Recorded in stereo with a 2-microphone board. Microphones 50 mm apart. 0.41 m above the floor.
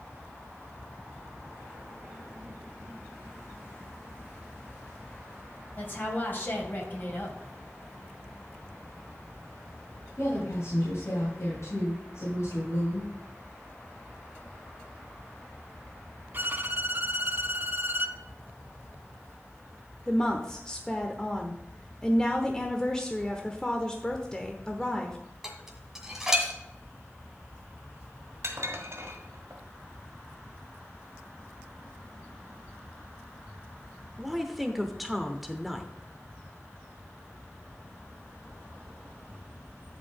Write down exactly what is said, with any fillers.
That's how I said wrecking it up. The other passengers get out there too, said Mister Bloom. The months sped on, and now the anniversary of her father's birthday arrived. Why think of Tom tonight?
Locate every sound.
5.8 s a woman speaking: 45° left (ahead or behind), 2.5 m
10.2 s a woman speaking: 65° left (ahead or behind), 2.5 m
16.3 s a violin: 45° right (ahead or behind), 0.7 m
20.1 s a woman speaking: 15° left (ahead or behind), 1.0 m
25.4 s dishes clattering: 10° right (ahead or behind), 1.8 m
28.4 s dishes clattering: 65° right (ahead or behind), 1.7 m
34.2 s a woman speaking: centre (ahead or behind), 0.8 m